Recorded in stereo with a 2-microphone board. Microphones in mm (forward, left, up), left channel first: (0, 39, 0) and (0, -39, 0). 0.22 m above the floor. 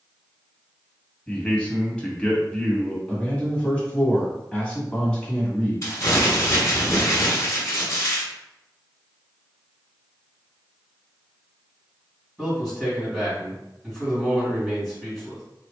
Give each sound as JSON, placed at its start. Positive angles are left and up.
{"t": 1.3, "sound": "a man speaking", "side_deg": 15, "distance_m": 1.3}
{"t": 3.1, "sound": "a man speaking", "side_deg": 15, "distance_m": 1.6}
{"t": 5.8, "sound": "crumpling", "side_deg": 40, "distance_m": 1.6}
{"t": 12.4, "sound": "a man speaking", "side_deg": -10, "distance_m": 1.9}